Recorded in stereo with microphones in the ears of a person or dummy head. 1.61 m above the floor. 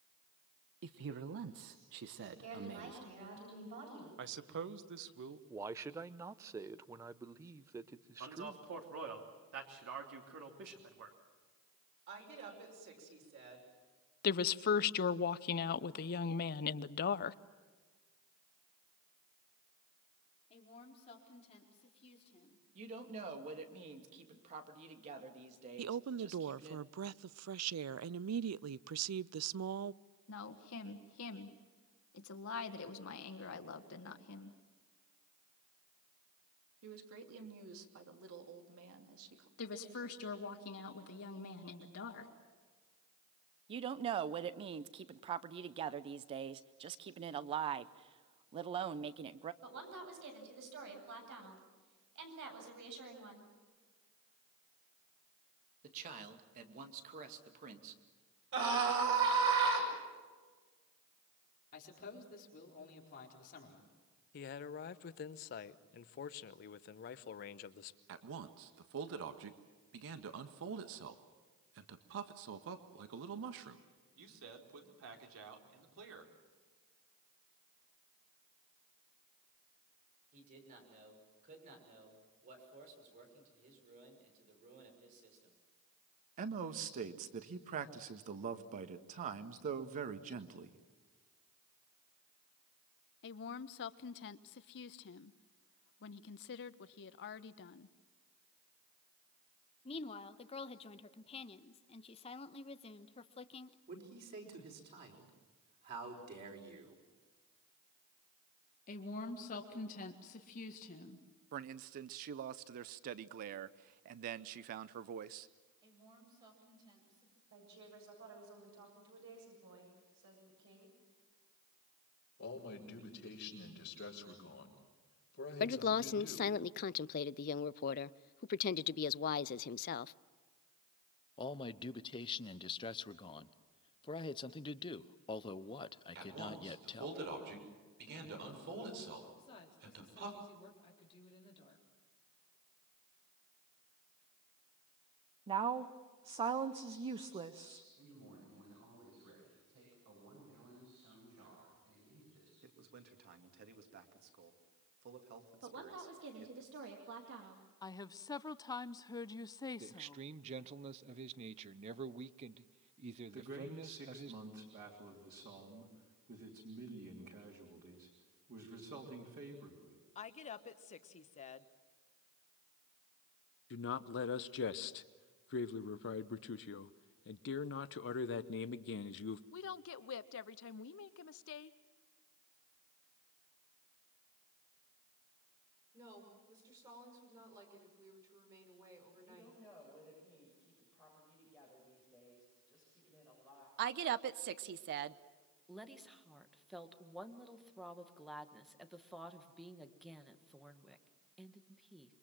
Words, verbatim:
If he relents, she said, amazed. I suppose this will... Why should I not say it when I believe that it is Guns true? Off Port Royal. That should argue Colonel Bishop at work. I get up at six, he said. There was first your walking out with a young man in the dark. A warm self-contempt suffused him. You don't know what it means keeping property together these days. He opened the Just door for it. a breath of fresh air and immediately perceived the small... No, him, him. It's a lie that it was my anger I loved and not him. He was greatly amused by the little old man, as she called him. There was first your walking out with a young man in the dark. You don't know what it means keeping property together these days, just keeping it alive, let alone making it grow. But one thought was given to the story of Black Donald, and that was a reassuring one. The child at once caressed the prince. I suppose this will only apply to the summer month. He had arrived within sight, and fortunately within rifle range of the... Sp At once, the folded object began to unfold itself, and to puff itself up like a little mushroom. You said put the package out in the clear. He did not know, could not know, what force was working to his ruin and to the ruin of his system. M O states that he practices the love bite at times, though very gently. A warm self-content suffused him when he considered what he had already done. Meanwhile, the girl had joined her companions, and she silently resumed her flicking. Would he say to his child, "How dare you?" A warm self-content suffused him. For an instant, she lost their steady glare, and then she found her voice. A warm self-content suffused. By Javers, I thought I was only talking to a Daisy boy, says the king. All my dubitation and distress were gone. For Frederick Lawson silently contemplated the young reporter, who pretended to be as wise as himself. All my dubitation and distress were gone, for I had something to do, although what I could not yet tell. The folded object began to unfold itself, and to puff. I could do it in the dark. Now, silence is useless. In the morning, when coffee is ready, take a one-gallon stone jar and empty this. It was wintertime, and Teddy was back at school, full of health and spirits. But one thought was given to the story of Black Donald. I have several times heard you say so. The extreme gentleness of his nature never weakened either the, the firmness of his... The great six-month battle of the Somme, with its million casualties, was resulting favorably. I get up at six, he said. Do not let us jest, gravely replied Bertuccio, and dare not to utter that name again as you have... We don't get whipped every time we make a mistake. No, Mister Stallings would not like it if we were to remain away overnight. We don't know what it means keeping property together these days, just keeping it alive. I get up at six, he said. Letty's heart felt one little throb of gladness at the thought of being again at Thornwick, and in peace.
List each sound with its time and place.
0.8 s a man speaking: 65° right (ahead or behind), 0.9 m
2.4 s a woman speaking: 60° right (ahead or behind), 7.5 m
4.2 s a man speaking: 60° right (ahead or behind), 1.3 m
5.5 s a man speaking: 15° right (ahead or behind), 0.6 m
8.2 s a man speaking: 70° right (ahead or behind), 3 m
12.1 s a woman speaking: 55° right (ahead or behind), 6 m
14.2 s a woman speaking: 55° left (ahead or behind), 0.8 m
20.5 s a woman speaking: 35° left (ahead or behind), 4.5 m
22.8 s a woman speaking: 40° right (ahead or behind), 3 m
25.8 s a woman speaking: 80° right, 0.6 m
30.3 s a woman speaking: 80° left, 1.8 m
36.8 s a woman speaking: 80° right, 3 m
39.6 s a woman speaking: 80° left, 2 m
43.7 s a woman speaking: 30° right (ahead or behind), 0.6 m
49.6 s a woman speaking: 70° right (ahead or behind), 7.5 m
55.8 s a man speaking: 45° right (ahead or behind), 2.5 m
58.5 s a scream: 70° right (ahead or behind), 8 m
61.7 s a man speaking: 50° left (ahead or behind), 5 m
64.3 s a man speaking: 50° left (ahead or behind), 0.7 m
68.1 s a man speaking: 70° right (ahead or behind), 1.4 m
74.2 s a man speaking: 80° right, 4 m
80.3 s a man speaking: 45° right (ahead or behind), 6.5 m
86.4 s a man speaking: 40° right (ahead or behind), 1.4 m
93.2 s a woman speaking: 60° left (ahead or behind), 0.9 m
99.8 s a woman speaking: 35° left (ahead or behind), 1.2 m
103.9 s a man speaking: 50° right (ahead or behind), 5 m
108.9 s a woman speaking: 45° left (ahead or behind), 1.7 m
111.5 s a man speaking: 45° right (ahead or behind), 0.6 m
115.8 s a woman speaking: 25° right (ahead or behind), 8.5 m
117.5 s a woman speaking: 75° right (ahead or behind), 7.5 m
122.4 s a man speaking: 60° left (ahead or behind), 5.5 m
125.6 s a woman speaking: 50° left (ahead or behind), 0.5 m
131.4 s a man speaking: 30° left (ahead or behind), 0.9 m
136.2 s a man speaking: 60° right (ahead or behind), 7 m
139.3 s a woman speaking: 30° left (ahead or behind), 4 m
145.5 s a woman speaking: 25° right (ahead or behind), 0.8 m
148.0 s a man speaking: 75° right (ahead or behind), 9 m
152.6 s a man speaking: 55° right (ahead or behind), 2.5 m
155.6 s a woman speaking: 65° right (ahead or behind), 2.5 m
157.8 s a woman speaking: 20° left (ahead or behind), 0.6 m
159.8 s a man speaking: 35° right (ahead or behind), 0.9 m
163.3 s a man speaking: 45° right (ahead or behind), 3.5 m
170.2 s a woman speaking: 40° left (ahead or behind), 1.1 m
173.7 s a man speaking: 65° left (ahead or behind), 0.8 m
179.5 s a woman speaking: 75° left (ahead or behind), 0.8 m
185.9 s a woman speaking: 20° right (ahead or behind), 6 m
189.2 s a woman speaking: 5° left (ahead or behind), 8.5 m
193.8 s a woman speaking: 60° right (ahead or behind), 0.8 m
195.7 s a woman speaking: centre (ahead or behind), 1.6 m